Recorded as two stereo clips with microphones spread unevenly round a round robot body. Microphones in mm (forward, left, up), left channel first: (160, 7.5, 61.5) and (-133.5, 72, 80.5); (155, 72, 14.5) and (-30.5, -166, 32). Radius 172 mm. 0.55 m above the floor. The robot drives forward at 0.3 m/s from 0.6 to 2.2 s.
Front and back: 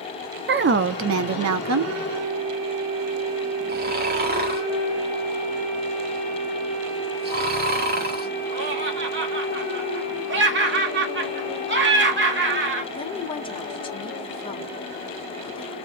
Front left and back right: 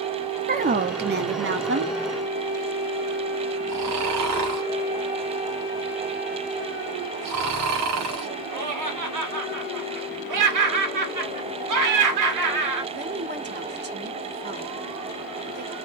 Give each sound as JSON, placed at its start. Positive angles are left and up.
{"t": 0.5, "sound": "a woman speaking", "azimuth_deg": -175, "distance_m": 0.7}
{"t": 3.7, "sound": "snoring", "azimuth_deg": -140, "distance_m": 1.4}
{"t": 8.5, "sound": "laughter", "azimuth_deg": -145, "distance_m": 2.0}
{"t": 12.9, "sound": "a woman speaking", "azimuth_deg": -80, "distance_m": 1.8}